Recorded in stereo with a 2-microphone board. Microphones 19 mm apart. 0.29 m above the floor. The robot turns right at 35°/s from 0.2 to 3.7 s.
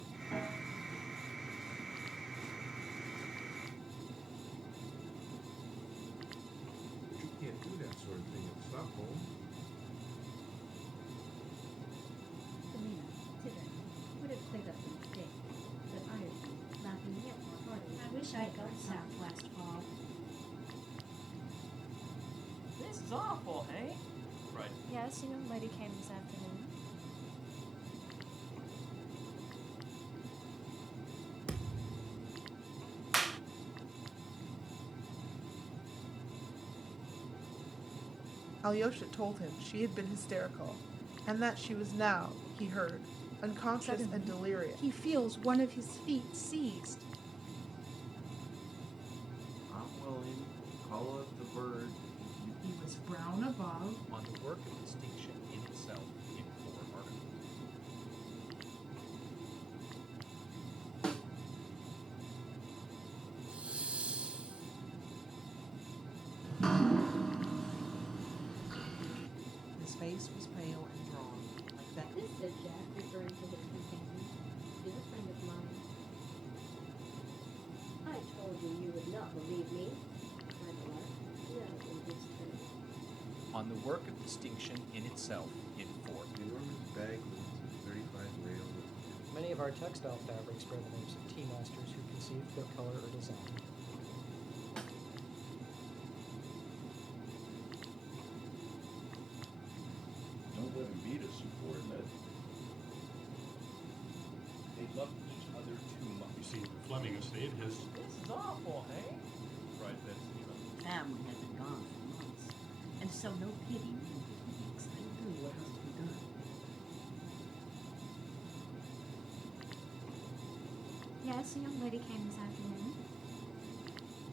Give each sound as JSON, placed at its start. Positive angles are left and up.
{"t": 0.3, "sound": "a piano", "side_deg": 70, "distance_m": 4.5}
{"t": 7.1, "sound": "a man speaking", "side_deg": 40, "distance_m": 3.0}
{"t": 12.7, "sound": "a woman speaking", "side_deg": 70, "distance_m": 6.0}
{"t": 18.0, "sound": "a woman speaking", "side_deg": 25, "distance_m": 7.0}
{"t": 22.8, "sound": "a man speaking", "side_deg": -20, "distance_m": 1.8}
{"t": 24.9, "sound": "a woman speaking", "side_deg": 0, "distance_m": 1.0}
{"t": 31.5, "sound": "a thud", "side_deg": 75, "distance_m": 2.0}
{"t": 33.1, "sound": "a clap", "side_deg": -5, "distance_m": 0.7}
{"t": 38.6, "sound": "a woman speaking", "side_deg": 15, "distance_m": 1.1}
{"t": 43.8, "sound": "a woman speaking", "side_deg": 5, "distance_m": 1.0}
{"t": 49.7, "sound": "a man speaking", "side_deg": 65, "distance_m": 3.5}
{"t": 52.6, "sound": "a woman speaking", "side_deg": 65, "distance_m": 4.0}
{"t": 54.1, "sound": "a man speaking", "side_deg": -40, "distance_m": 1.1}
{"t": 61.0, "sound": "a snare drum", "side_deg": 50, "distance_m": 2.0}
{"t": 63.5, "sound": "a hiss", "side_deg": -70, "distance_m": 1.5}
{"t": 66.4, "sound": "dripping", "side_deg": 35, "distance_m": 0.6}
{"t": 69.8, "sound": "a woman speaking", "side_deg": 50, "distance_m": 1.9}
{"t": 72.2, "sound": "a woman speaking", "side_deg": 20, "distance_m": 6.0}
{"t": 78.0, "sound": "a woman speaking", "side_deg": 55, "distance_m": 6.0}
{"t": 83.5, "sound": "a man speaking", "side_deg": 20, "distance_m": 1.1}
{"t": 86.3, "sound": "a man speaking", "side_deg": 35, "distance_m": 4.5}
{"t": 89.3, "sound": "a man speaking", "side_deg": 0, "distance_m": 1.4}
{"t": 94.8, "sound": "a snare drum", "side_deg": 40, "distance_m": 1.4}
{"t": 100.5, "sound": "a man speaking", "side_deg": -15, "distance_m": 5.5}
{"t": 104.8, "sound": "a man speaking", "side_deg": 85, "distance_m": 7.5}
{"t": 106.4, "sound": "a man speaking", "side_deg": 30, "distance_m": 2.5}
{"t": 108.0, "sound": "a man speaking", "side_deg": 40, "distance_m": 1.8}
{"t": 110.7, "sound": "a woman speaking", "side_deg": 55, "distance_m": 1.9}
{"t": 114.9, "sound": "a man speaking", "side_deg": 75, "distance_m": 4.5}
{"t": 121.2, "sound": "a woman speaking", "side_deg": 55, "distance_m": 3.0}